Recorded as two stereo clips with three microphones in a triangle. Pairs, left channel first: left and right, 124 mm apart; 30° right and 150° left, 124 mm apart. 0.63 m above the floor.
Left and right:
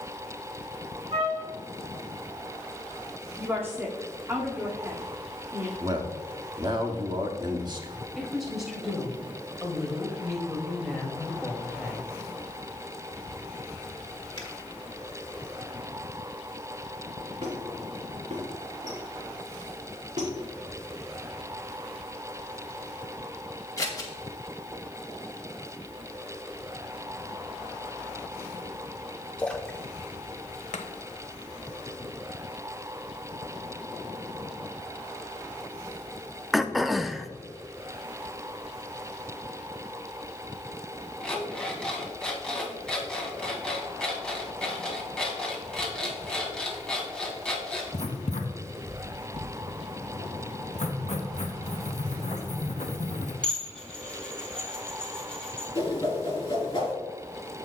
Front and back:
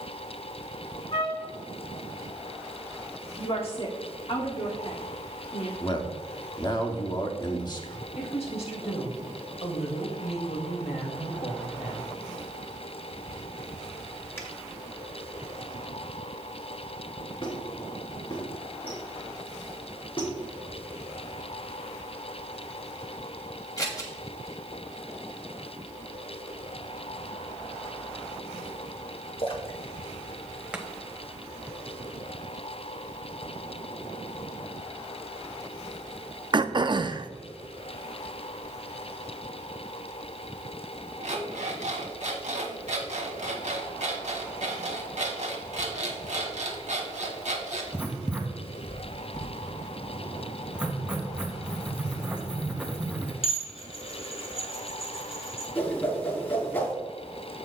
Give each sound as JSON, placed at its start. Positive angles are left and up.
{"t": 1.1, "sound": "a trumpet", "azimuth_deg": -65, "distance_m": 2.0}
{"t": 3.4, "sound": "a woman speaking", "azimuth_deg": -25, "distance_m": 1.5}
{"t": 5.8, "sound": "a man speaking", "azimuth_deg": -60, "distance_m": 1.3}
{"t": 8.2, "sound": "a woman speaking", "azimuth_deg": 0, "distance_m": 3.5}
{"t": 14.4, "sound": "a finger snap", "azimuth_deg": 40, "distance_m": 2.5}
{"t": 17.4, "sound": "a squeak", "azimuth_deg": -75, "distance_m": 3.0}
{"t": 23.8, "sound": "scissors", "azimuth_deg": 30, "distance_m": 2.0}
{"t": 29.4, "sound": "a splash", "azimuth_deg": 10, "distance_m": 1.4}
{"t": 30.7, "sound": "chopping", "azimuth_deg": 70, "distance_m": 0.9}
{"t": 36.5, "sound": "throat clearing", "azimuth_deg": 180, "distance_m": 0.5}
{"t": 41.2, "sound": "an alarm clock", "azimuth_deg": 175, "distance_m": 2.0}
{"t": 47.9, "sound": "writing", "azimuth_deg": 70, "distance_m": 1.4}
{"t": 53.4, "sound": "dishes clattering", "azimuth_deg": 10, "distance_m": 3.0}
{"t": 55.8, "sound": "a whoosh", "azimuth_deg": 40, "distance_m": 3.5}